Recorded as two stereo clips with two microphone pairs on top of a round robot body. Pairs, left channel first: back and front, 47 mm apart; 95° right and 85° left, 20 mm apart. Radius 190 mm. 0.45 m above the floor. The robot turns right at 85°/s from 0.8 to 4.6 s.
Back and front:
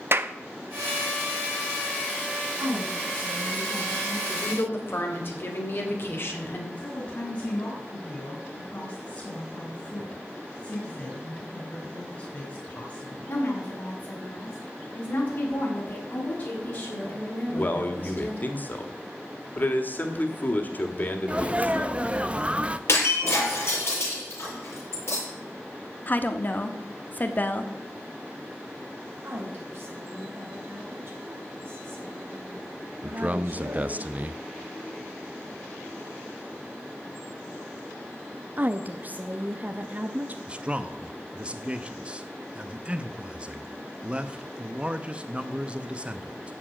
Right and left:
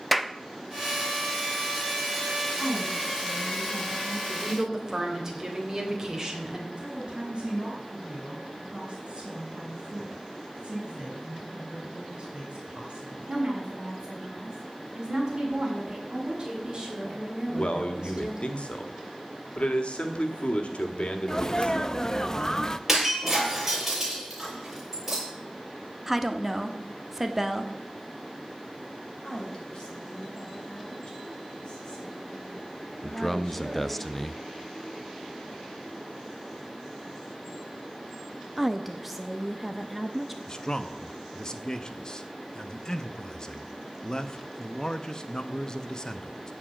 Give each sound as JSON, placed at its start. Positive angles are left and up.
{"t": 0.1, "sound": "a clap", "azimuth_deg": -5, "distance_m": 1.0}
{"t": 2.6, "sound": "a woman speaking", "azimuth_deg": -10, "distance_m": 6.0}
{"t": 4.3, "sound": "a woman speaking", "azimuth_deg": 115, "distance_m": 3.5}
{"t": 6.8, "sound": "a woman speaking", "azimuth_deg": 115, "distance_m": 5.5}
{"t": 13.3, "sound": "a woman speaking", "azimuth_deg": 135, "distance_m": 6.0}
{"t": 16.1, "sound": "a woman speaking", "azimuth_deg": 130, "distance_m": 6.5}
{"t": 17.6, "sound": "a man speaking", "azimuth_deg": -135, "distance_m": 1.8}
{"t": 21.3, "sound": "a sneeze", "azimuth_deg": -35, "distance_m": 0.7}
{"t": 22.9, "sound": "breaking glass", "azimuth_deg": 150, "distance_m": 8.0}
{"t": 26.1, "sound": "a woman speaking", "azimuth_deg": 140, "distance_m": 1.6}
{"t": 29.2, "sound": "a woman speaking", "azimuth_deg": -45, "distance_m": 4.0}
{"t": 33.0, "sound": "a man speaking", "azimuth_deg": 5, "distance_m": 0.7}
{"t": 38.6, "sound": "a woman speaking", "azimuth_deg": 20, "distance_m": 1.1}
{"t": 40.5, "sound": "a man speaking", "azimuth_deg": -50, "distance_m": 1.0}